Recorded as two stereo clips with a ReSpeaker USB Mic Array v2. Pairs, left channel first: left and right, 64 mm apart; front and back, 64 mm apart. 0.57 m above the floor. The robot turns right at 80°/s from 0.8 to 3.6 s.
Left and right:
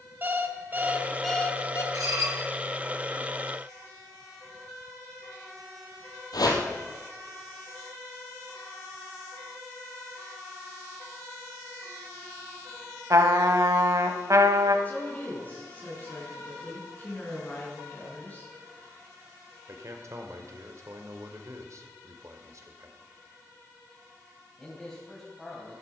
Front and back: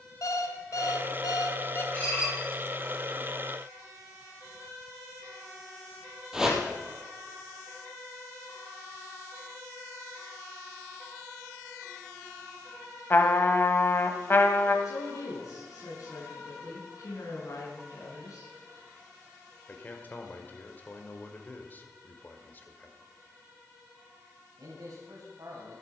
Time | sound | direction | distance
0.2 | an alarm clock | 30° right | 1.4 m
1.9 | dishes clattering | 70° right | 7.5 m
6.3 | a whoosh | 100° left | 2.5 m
13.1 | a trumpet | 55° right | 1.2 m
14.8 | a woman speaking | 30° left | 5.5 m
19.7 | a man speaking | 60° right | 2.0 m
24.6 | a man speaking | 175° left | 4 m